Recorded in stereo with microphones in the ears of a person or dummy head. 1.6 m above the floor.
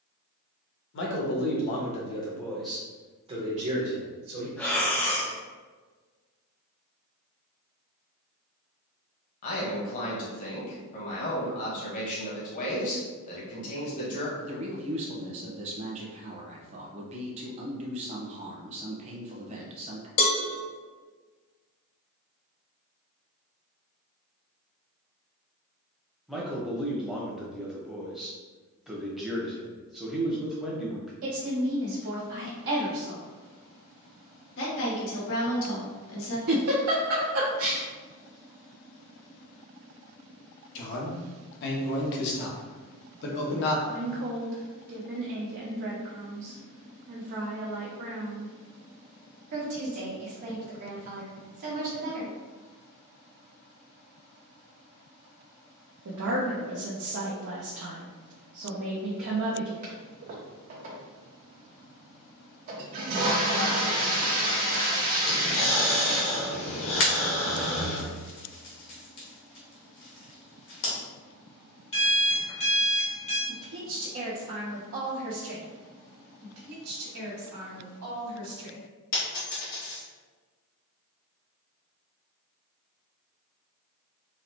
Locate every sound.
0.9 s a man speaking: 65° left (ahead or behind), 0.9 m; by 4.5 s 45° right (ahead or behind), 1.3 m
4.6 s breathing: 5° left (ahead or behind), 0.5 m
9.4 s a man speaking: 40° left (ahead or behind), 1.3 m
14.4 s a man speaking: 35° right (ahead or behind), 0.9 m
20.2 s a cowbell: 60° left (ahead or behind), 1.0 m
26.3 s a man speaking: 5° right (ahead or behind), 0.8 m
31.2 s a woman speaking: 70° right (ahead or behind), 1.2 m
34.6 s a woman speaking: 70° left (ahead or behind), 1.0 m
36.5 s a giggle: 70° right (ahead or behind), 0.9 m
40.8 s a man speaking: 60° left (ahead or behind), 0.9 m
43.9 s a woman speaking: 55° right (ahead or behind), 1.0 m
49.5 s a woman speaking: 45° right (ahead or behind), 1.1 m
56.0 s a woman speaking: 65° right (ahead or behind), 0.7 m
59.8 s a toilet flushing: 45° right (ahead or behind), 0.8 m
65.2 s breathing: 40° left (ahead or behind), 0.9 m
67.0 s a pop: 55° left (ahead or behind), 1.1 m
71.9 s an alarm clock: 35° left (ahead or behind), 1.3 m
73.5 s a woman speaking: 65° right (ahead or behind), 1.0 m
76.4 s a woman speaking: 80° right, 1.4 m
79.1 s a dropped coin: 60° left (ahead or behind), 1.9 m